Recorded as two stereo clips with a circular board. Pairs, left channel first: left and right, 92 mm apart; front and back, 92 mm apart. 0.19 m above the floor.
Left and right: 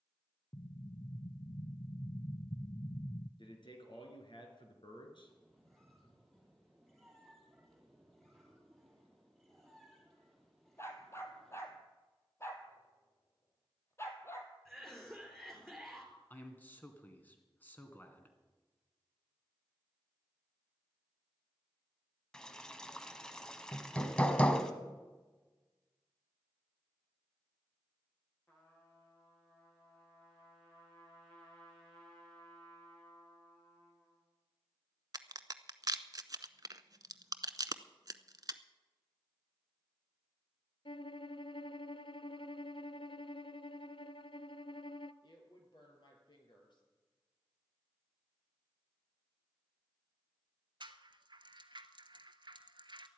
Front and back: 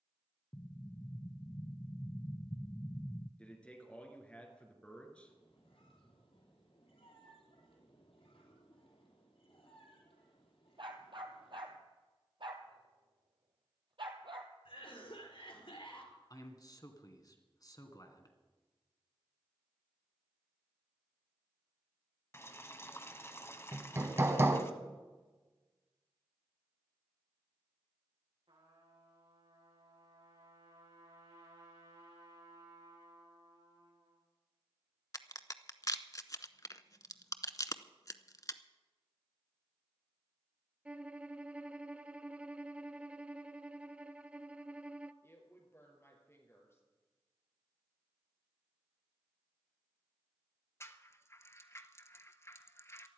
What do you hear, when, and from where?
0.5 s an explosion: 40° left, 0.5 m
3.4 s a man speaking: 75° left, 3.5 m
5.2 s a squeak: straight ahead, 3.5 m
10.8 s a dog barking: 150° left, 1.7 m
14.7 s a cough: 5° left, 4 m
16.3 s a man speaking: 25° left, 2 m
22.3 s boiling: 15° left, 1.1 m
23.7 s hammering: 150° left, 1.1 m
28.5 s a trumpet: 165° left, 7.5 m
35.1 s a crack: 50° right, 0.6 m
40.9 s a violin: 105° left, 0.6 m
45.2 s a woman speaking: 60° left, 4 m
50.8 s a rattle: 60° right, 0.8 m